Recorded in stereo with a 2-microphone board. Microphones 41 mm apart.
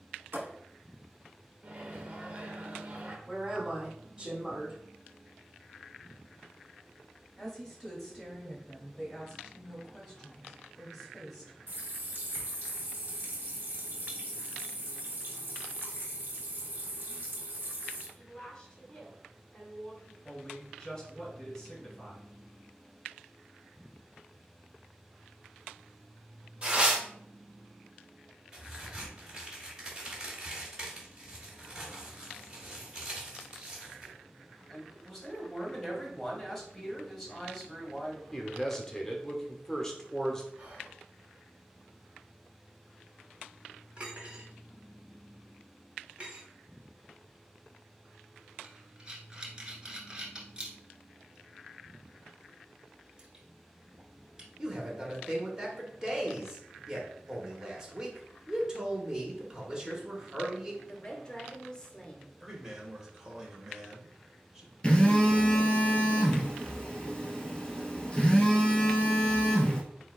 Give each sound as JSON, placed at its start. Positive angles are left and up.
{"t": 0.3, "sound": "a thud", "side_deg": -60, "distance_m": 1.0}
{"t": 1.6, "sound": "a microwave", "side_deg": -30, "distance_m": 0.7}
{"t": 3.3, "sound": "a woman speaking", "side_deg": -20, "distance_m": 2.5}
{"t": 7.4, "sound": "a woman speaking", "side_deg": 5, "distance_m": 2.0}
{"t": 11.7, "sound": "a running tap", "side_deg": -50, "distance_m": 1.3}
{"t": 18.2, "sound": "a woman speaking", "side_deg": 20, "distance_m": 1.5}
{"t": 20.2, "sound": "a man speaking", "side_deg": 10, "distance_m": 1.8}
{"t": 26.6, "sound": "tearing paper", "side_deg": -25, "distance_m": 1.5}
{"t": 28.5, "sound": "a crack", "side_deg": -15, "distance_m": 2.0}
{"t": 34.7, "sound": "a man speaking", "side_deg": 0, "distance_m": 1.9}
{"t": 38.3, "sound": "a man speaking", "side_deg": 10, "distance_m": 0.8}
{"t": 40.6, "sound": "whispering", "side_deg": -35, "distance_m": 2.5}
{"t": 44.0, "sound": "cutlery clinking", "side_deg": -25, "distance_m": 1.7}
{"t": 48.6, "sound": "breathing", "side_deg": -20, "distance_m": 1.0}
{"t": 54.6, "sound": "a man speaking", "side_deg": -15, "distance_m": 1.2}
{"t": 60.8, "sound": "a woman speaking", "side_deg": 20, "distance_m": 0.9}
{"t": 62.4, "sound": "a man speaking", "side_deg": -10, "distance_m": 1.4}
{"t": 64.8, "sound": "a phone buzzing", "side_deg": 25, "distance_m": 1.4}